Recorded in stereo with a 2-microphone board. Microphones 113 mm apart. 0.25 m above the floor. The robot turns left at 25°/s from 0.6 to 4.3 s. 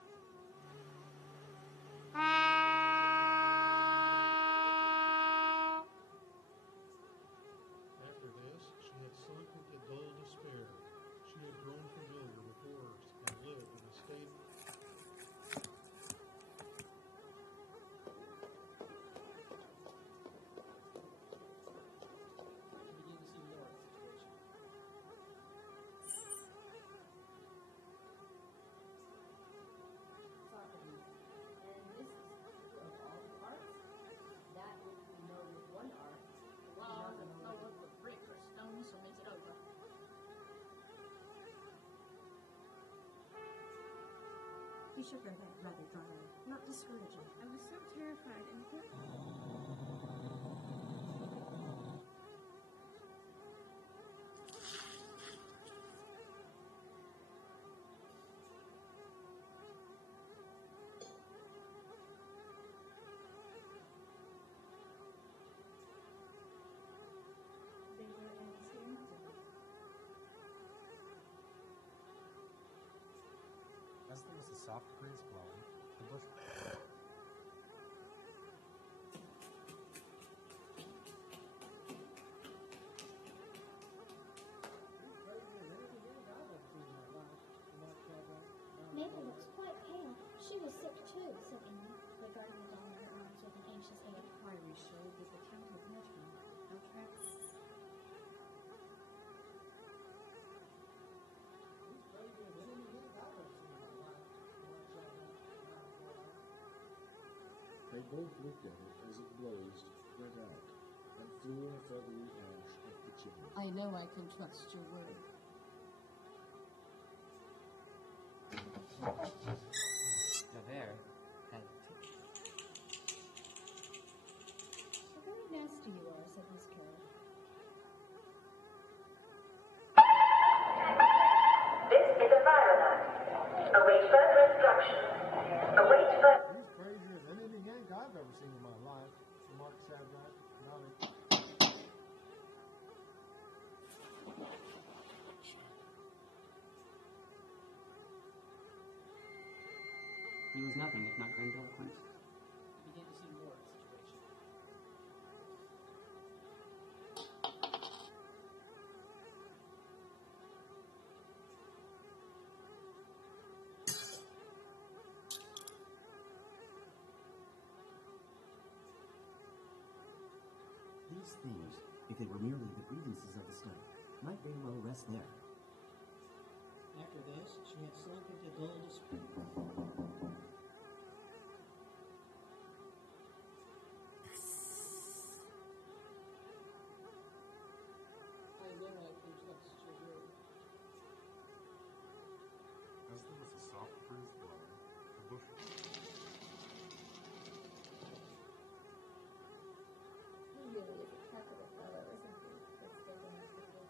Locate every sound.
2.1 s a trumpet: straight ahead, 0.6 m; by 5.9 s 55° right, 0.6 m
8.0 s a man speaking: 65° right (ahead or behind), 2.5 m
13.3 s a clink: 25° right (ahead or behind), 0.6 m
18.1 s running footsteps: 25° right (ahead or behind), 8.5 m; by 22.8 s 45° right (ahead or behind), 13 m
22.9 s a man speaking: 45° left (ahead or behind), 8 m
26.0 s keys jangling: 20° left (ahead or behind), 0.7 m
30.5 s a man speaking: 15° right (ahead or behind), 10 m
36.6 s a woman speaking: 35° left (ahead or behind), 3.5 m
43.3 s a trumpet: 15° right (ahead or behind), 9.5 m
45.0 s a woman speaking: 30° left (ahead or behind), 3 m
47.4 s a woman speaking: 10° left (ahead or behind), 3 m
48.9 s breathing: 45° left (ahead or behind), 0.6 m
54.4 s a splash: 15° right (ahead or behind), 1.1 m
61.0 s a cowbell: 15° left (ahead or behind), 3.5 m
67.9 s a woman speaking: 15° left (ahead or behind), 8.5 m
74.1 s a man speaking: 35° right (ahead or behind), 1.1 m
76.4 s breathing: 5° right (ahead or behind), 1.6 m
79.1 s running footsteps: 25° right (ahead or behind), 7.5 m; by 84.8 s centre (ahead or behind), 11 m
85.0 s a man speaking: 30° right (ahead or behind), 4 m
88.9 s a woman speaking: 45° left (ahead or behind), 5.5 m
94.1 s a woman speaking: 30° right (ahead or behind), 4.5 m
97.2 s keys jangling: 60° right (ahead or behind), 2.5 m
101.8 s a man speaking: 30° left (ahead or behind), 9 m
107.9 s a man speaking: 35° left (ahead or behind), 3.5 m
113.5 s a woman speaking: 40° left (ahead or behind), 1.7 m
118.5 s a squeak: 5° right (ahead or behind), 0.8 m
120.5 s a man speaking: 10° left (ahead or behind), 1.8 m
122.0 s typing on a keyboard: 15° left (ahead or behind), 3 m
125.2 s a woman speaking: 65° left (ahead or behind), 3.5 m
130.0 s a fire alarm: 15° right (ahead or behind), 2.0 m
136.5 s a man speaking: 30° left (ahead or behind), 1.8 m
141.0 s hammering: 55° right (ahead or behind), 1.1 m
143.8 s a squeak: 40° left (ahead or behind), 8.5 m
145.4 s whispering: 55° right (ahead or behind), 2.5 m
149.2 s a flute: 35° left (ahead or behind), 9 m
150.5 s a man speaking: 25° right (ahead or behind), 2 m
152.8 s a man speaking: 5° left (ahead or behind), 7 m
157.2 s a dropped coin: 45° left (ahead or behind), 0.8 m
163.9 s dishes clattering: 30° left (ahead or behind), 2 m
165.3 s crushing: 45° right (ahead or behind), 3 m
171.1 s a man speaking: 30° right (ahead or behind), 2.0 m
176.9 s a man speaking: 55° right (ahead or behind), 6 m
179.1 s knocking: 10° right (ahead or behind), 1.1 m
184.2 s a hiss: 20° right (ahead or behind), 0.8 m
188.6 s a woman speaking: 45° left (ahead or behind), 8 m
193.1 s a man speaking: 20° right (ahead or behind), 2.5 m
195.6 s frying: 10° right (ahead or behind), 8 m
200.5 s a woman speaking: 30° left (ahead or behind), 8 m